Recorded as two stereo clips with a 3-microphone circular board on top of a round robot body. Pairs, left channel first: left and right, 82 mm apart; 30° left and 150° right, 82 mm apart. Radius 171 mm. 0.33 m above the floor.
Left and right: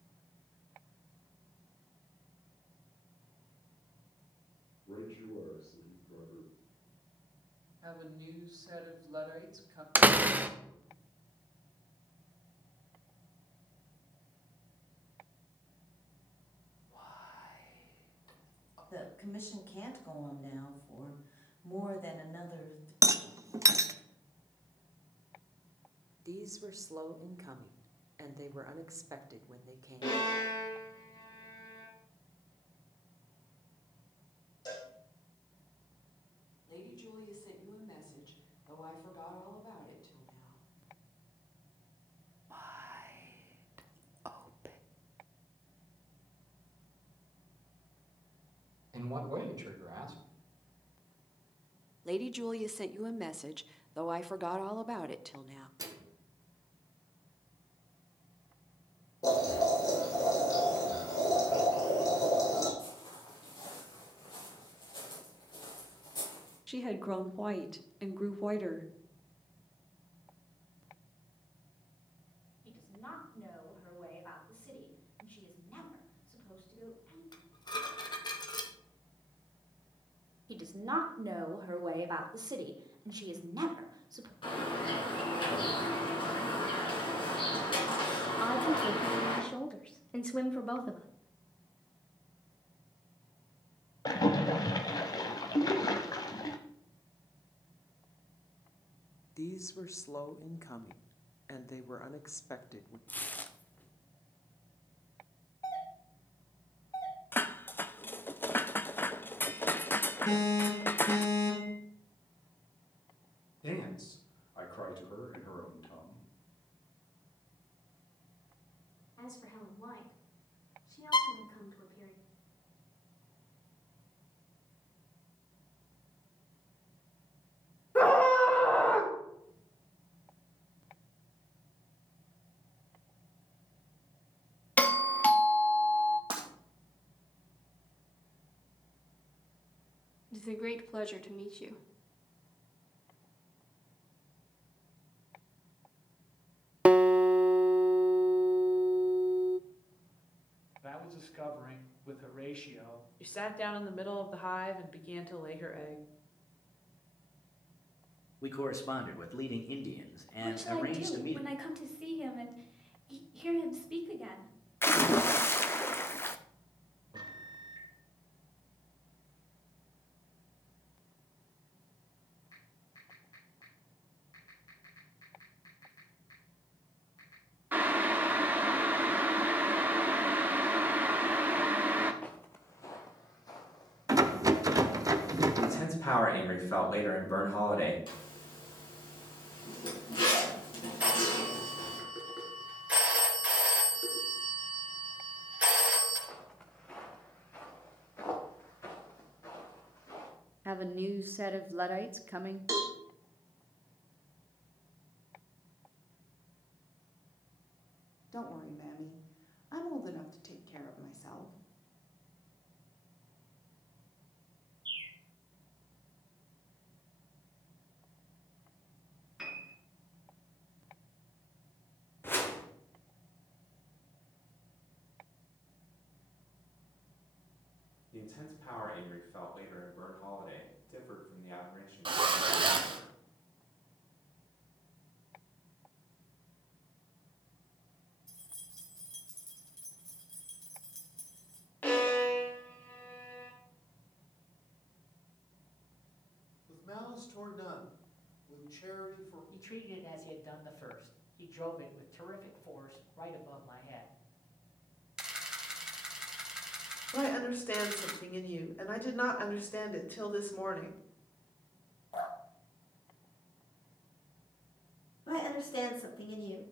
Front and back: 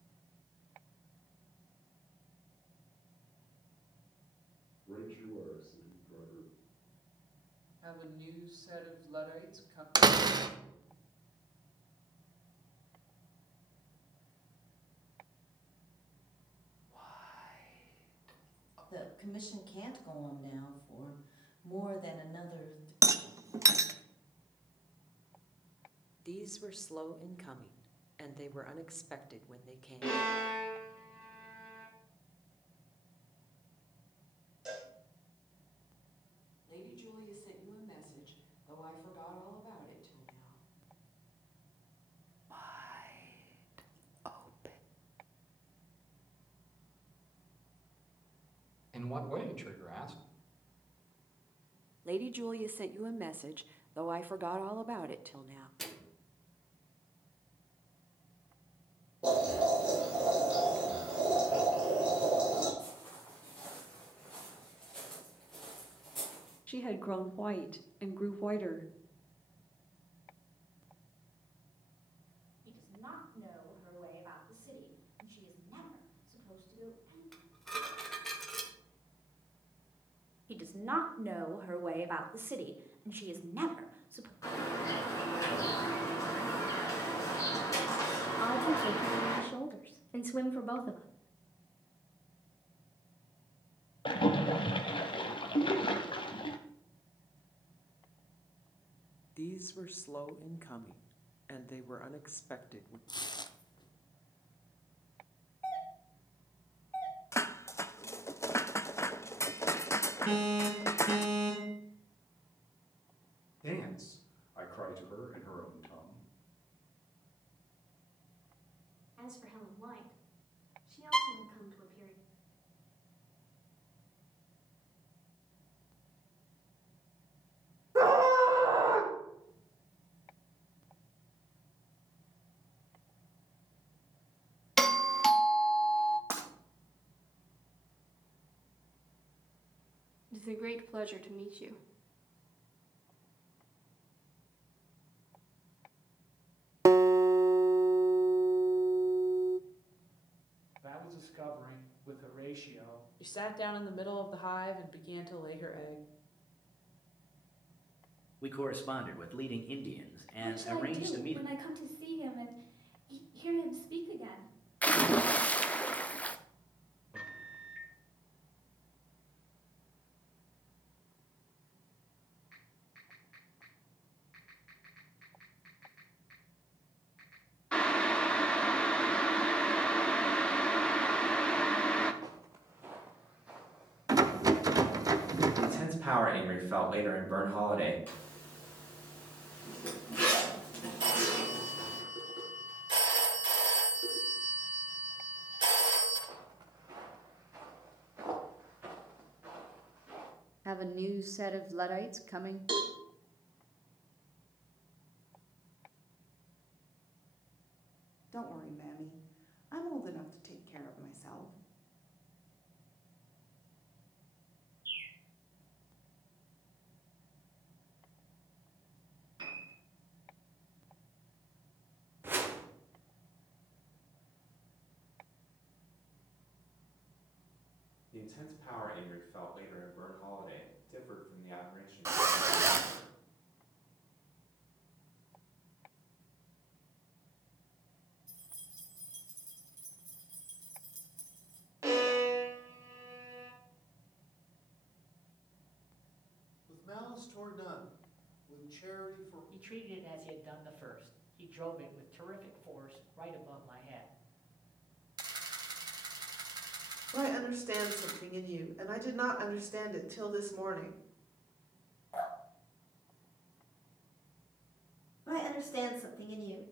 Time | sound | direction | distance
4.9 | a man speaking | 95° left | 5.5 m
7.8 | a woman speaking | 125° right | 3 m
9.9 | a door slam | 155° right | 1.0 m
16.9 | whispering | 110° left | 5 m
18.9 | a woman speaking | 30° left | 3 m
23.0 | a rattle | 120° right | 0.9 m
26.2 | a woman speaking | 55° right | 1.3 m
30.0 | a violin | 110° left | 5.5 m
34.6 | a cowbell | 125° left | 5 m
36.7 | a woman speaking | 60° left | 4 m
42.5 | whispering | 120° right | 0.9 m
48.9 | a man speaking | 55° right | 2.5 m
52.0 | a woman speaking | 170° right | 0.8 m
55.8 | a microwave | 55° right | 1.4 m
59.2 | boiling | 130° left | 7 m
62.8 | footsteps | 95° left | 6.5 m
66.7 | a woman speaking | 5° right | 1.5 m
72.6 | a woman speaking | 160° left | 5.5 m
77.3 | dishes clattering | 115° left | 1.7 m
80.5 | a woman speaking | 95° right | 2.0 m
84.4 | a bird | 80° left | 3 m
88.4 | a woman speaking | 35° left | 1.5 m
94.0 | a splash | 45° left | 0.8 m
99.4 | a woman speaking | 75° left | 1.0 m
103.1 | tearing paper | 25° left | 0.8 m
105.6 | a doorbell | 85° left | 2.5 m
107.3 | dishes clattering | 45° left | 0.6 m
110.3 | an alarm | 135° left | 5.5 m
113.6 | a man speaking | 70° left | 3.5 m
119.2 | a woman speaking | 130° left | 6 m
121.1 | a violin | 110° left | 0.9 m
128.0 | a scream | 160° left | 2 m
134.8 | a doorbell | 105° left | 1.2 m
136.3 | breaking glass | 90° right | 2.5 m
140.3 | a woman speaking | 160° left | 1.4 m
146.8 | a guitar | 155° right | 0.6 m
150.8 | a man speaking | 165° left | 3 m
153.2 | a woman speaking | 20° left | 1.6 m
158.4 | a man speaking | 85° left | 1.6 m
160.4 | a woman speaking | 175° right | 2.5 m
164.8 | a splash | 80° left | 1.0 m
167.1 | a microwave | 75° right | 1.7 m
172.5 | typing on a keyboard | 115° left | 7 m
177.7 | boiling | 40° right | 1.3 m
182.2 | footsteps | 165° left | 0.6 m
184.1 | a rattle | 120° right | 1.3 m
185.6 | a man speaking | 140° left | 5.5 m
188.1 | a zipper | 100° left | 5 m
191.0 | a phone ringing | 165° right | 4 m
196.3 | footsteps | 175° left | 2.5 m
200.7 | a woman speaking | 130° right | 1.0 m
202.7 | a cowbell | 140° right | 2.5 m
208.3 | a woman speaking | 75° left | 1.6 m
214.8 | a bird | 95° right | 1.5 m
219.4 | a piano | 175° right | 3 m
222.2 | a whoosh | 150° left | 1.7 m
228.1 | a man speaking | 70° left | 3 m
232.1 | a zipper | 95° right | 1.1 m
238.3 | keys jangling | 175° left | 5 m
241.8 | a violin | 155° left | 3 m
246.7 | a man speaking | 55° left | 3 m
249.5 | a man speaking | 135° left | 3 m
255.2 | a camera shutter | 170° right | 3.5 m
257.1 | a woman speaking | 155° left | 2.5 m
262.1 | dripping | 95° left | 5.5 m
265.3 | a woman speaking | 85° left | 5 m